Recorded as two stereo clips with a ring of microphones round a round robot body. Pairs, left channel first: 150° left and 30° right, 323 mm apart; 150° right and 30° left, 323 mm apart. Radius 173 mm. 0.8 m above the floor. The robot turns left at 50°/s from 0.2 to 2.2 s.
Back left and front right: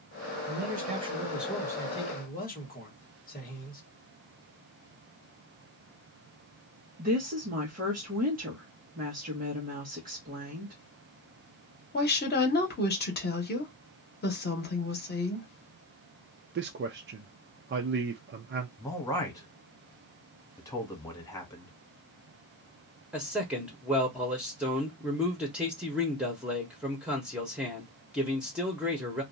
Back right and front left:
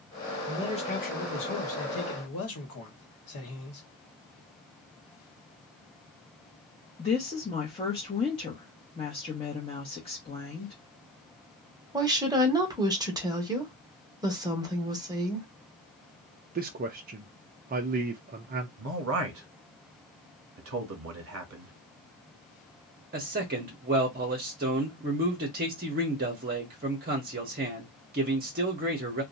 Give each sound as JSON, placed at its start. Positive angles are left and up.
{"t": 0.5, "sound": "a man speaking", "azimuth_deg": -70, "distance_m": 1.4}
{"t": 7.0, "sound": "a woman speaking", "azimuth_deg": -85, "distance_m": 1.1}
{"t": 11.9, "sound": "a woman speaking", "azimuth_deg": 105, "distance_m": 1.1}
{"t": 16.6, "sound": "a man speaking", "azimuth_deg": -10, "distance_m": 0.5}
{"t": 18.8, "sound": "a man speaking", "azimuth_deg": 70, "distance_m": 1.2}
{"t": 23.1, "sound": "a man speaking", "azimuth_deg": 55, "distance_m": 1.0}